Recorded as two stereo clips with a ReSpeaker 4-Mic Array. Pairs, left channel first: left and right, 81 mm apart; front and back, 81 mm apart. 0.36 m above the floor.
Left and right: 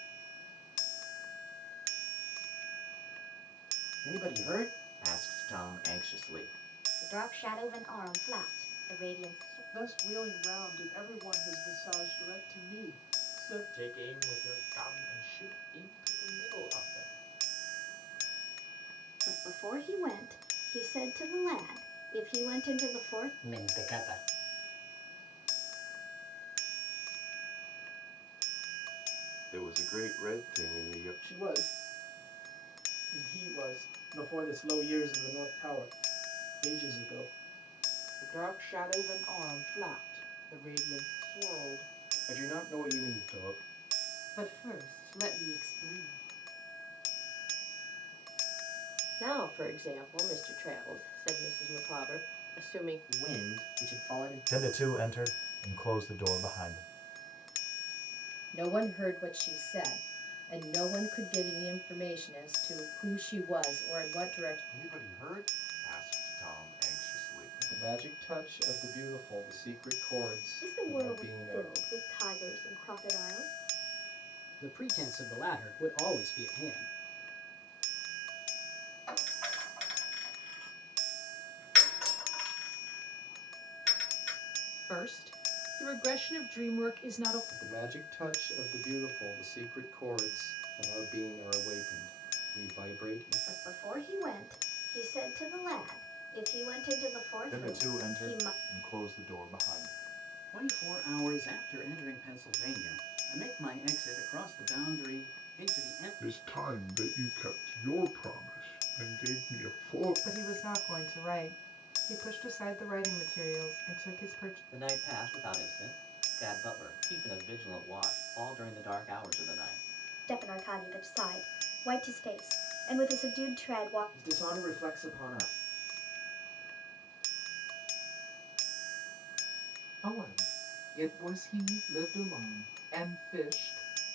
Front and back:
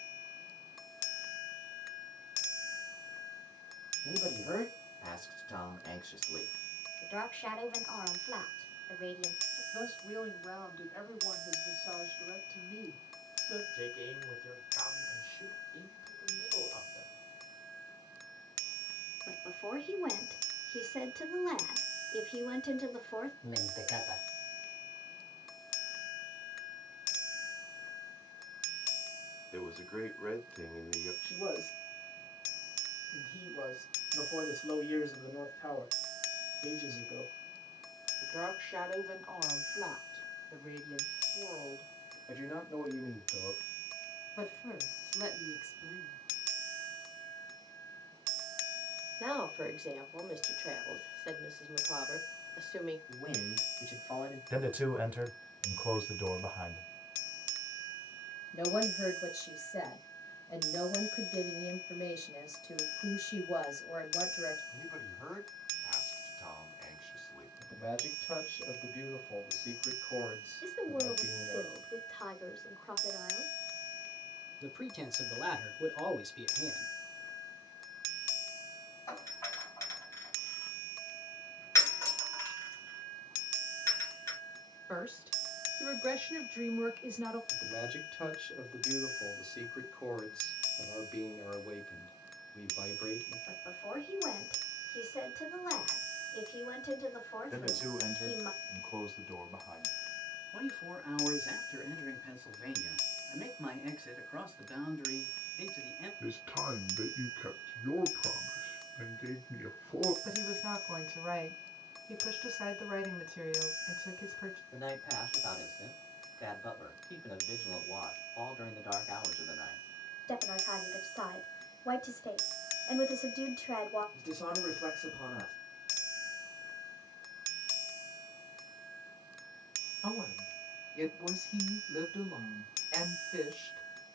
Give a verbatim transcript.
Anybody hurt? Asks Tom anxiously. The dark shadow of an arm flapped, the radiance. Thus wheeling round did everyone his visage direct to me. So take aim with your gun and shoot into the middle of them. But before he went, he said to the lad, if he went into the fourth... Mentecata. There was a great red thing in the yard. She was, and he was, before the slow years of the North Tower, ages ago. The dark shadow of an arm flapped, the radiance swirled. I do not know what you mean, Philip. But first, let me explain. Now, for example, Mister Trails, said Missus Micawber, assuming wind, which had fallen into... Then the two entered and closed the door behind them. No one heard what she said, and no one could give any information as to who she was or in what direction. Anybody hurt? Asked Tom anxiously. The magic touch of the beautiful, the secret chords. Is the world filled with tigers and crocodiles? The pretense of the latter would always be at hand. First, the regression of dream work is not a... The magic touch of the beautiful, the secret chords of our being are awakened. We vibrate... But before he went, he said to the lad, if he went into the fourth room... Then the two entered and closed the door behind them. Twenty-four hours after entering Pennsylvania, I make my exit across the boundary into the... It is time that you kept your promise and gave me a full... But he was not going to write. He pushed aside the writing materials and took his perch... The night passed without incident. Dad Butler, keeping a vigilant watch, all during the dark hours of the night. Stepan Arkadyevich sighed, wiped his face, and with a subdued tread walked... His dishonor reflects upon us. However, it was he lived alone and fished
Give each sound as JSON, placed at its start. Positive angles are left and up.
{"t": 4.0, "sound": "a man speaking", "azimuth_deg": -10, "distance_m": 1.2}
{"t": 7.0, "sound": "a woman speaking", "azimuth_deg": 45, "distance_m": 1.0}
{"t": 9.7, "sound": "a woman speaking", "azimuth_deg": -50, "distance_m": 2.5}
{"t": 13.7, "sound": "a man speaking", "azimuth_deg": -45, "distance_m": 2.5}
{"t": 19.3, "sound": "a woman speaking", "azimuth_deg": -80, "distance_m": 1.1}
{"t": 23.4, "sound": "a man speaking", "azimuth_deg": 5, "distance_m": 2.0}
{"t": 29.5, "sound": "a man speaking", "azimuth_deg": -50, "distance_m": 1.0}
{"t": 31.2, "sound": "a man speaking", "azimuth_deg": -40, "distance_m": 2.0}
{"t": 38.2, "sound": "a woman speaking", "azimuth_deg": -120, "distance_m": 0.9}
{"t": 42.3, "sound": "a man speaking", "azimuth_deg": -10, "distance_m": 2.0}
{"t": 44.4, "sound": "a woman speaking", "azimuth_deg": 30, "distance_m": 1.1}
{"t": 49.2, "sound": "a woman speaking", "azimuth_deg": -115, "distance_m": 0.8}
{"t": 53.1, "sound": "a man speaking", "azimuth_deg": -55, "distance_m": 1.9}
{"t": 54.5, "sound": "a man speaking", "azimuth_deg": 130, "distance_m": 0.9}
{"t": 58.5, "sound": "a woman speaking", "azimuth_deg": 15, "distance_m": 1.8}
{"t": 64.7, "sound": "a man speaking", "azimuth_deg": -100, "distance_m": 1.8}
{"t": 67.6, "sound": "a man speaking", "azimuth_deg": -55, "distance_m": 2.0}
{"t": 70.6, "sound": "a woman speaking", "azimuth_deg": 75, "distance_m": 0.8}
{"t": 74.6, "sound": "a man speaking", "azimuth_deg": 90, "distance_m": 1.0}
{"t": 79.1, "sound": "a doorbell", "azimuth_deg": 0, "distance_m": 1.9}
{"t": 84.9, "sound": "a woman speaking", "azimuth_deg": 180, "distance_m": 1.2}
{"t": 87.5, "sound": "a man speaking", "azimuth_deg": -75, "distance_m": 1.1}
{"t": 93.5, "sound": "a woman speaking", "azimuth_deg": -45, "distance_m": 2.5}
{"t": 97.5, "sound": "a man speaking", "azimuth_deg": -90, "distance_m": 1.7}
{"t": 100.5, "sound": "a man speaking", "azimuth_deg": -125, "distance_m": 1.2}
{"t": 106.2, "sound": "a man speaking", "azimuth_deg": 155, "distance_m": 1.5}
{"t": 110.2, "sound": "a woman speaking", "azimuth_deg": 130, "distance_m": 1.2}
{"t": 114.7, "sound": "a man speaking", "azimuth_deg": -30, "distance_m": 2.0}
{"t": 120.3, "sound": "a woman speaking", "azimuth_deg": 0, "distance_m": 1.3}
{"t": 124.1, "sound": "a man speaking", "azimuth_deg": -70, "distance_m": 1.8}
{"t": 130.0, "sound": "a woman speaking", "azimuth_deg": -85, "distance_m": 1.4}